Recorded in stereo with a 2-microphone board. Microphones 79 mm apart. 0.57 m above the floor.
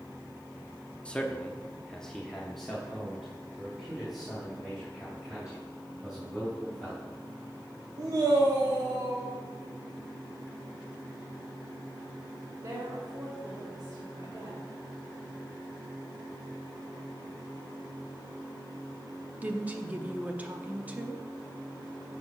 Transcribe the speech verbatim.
Certainly, as he had himself owned, the reputed son of Major Cavalcanti was a willful fellow. No! There are four buildings ahead. Didn't he give you a talking to?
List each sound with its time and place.
1.1 s a man speaking: 15° left (ahead or behind), 0.6 m; by 7.0 s 5° right (ahead or behind), 3 m
8.0 s a man speaking: 45° right (ahead or behind), 0.9 m
12.6 s a woman speaking: 50° right (ahead or behind), 2.5 m
19.4 s a woman speaking: 20° right (ahead or behind), 0.6 m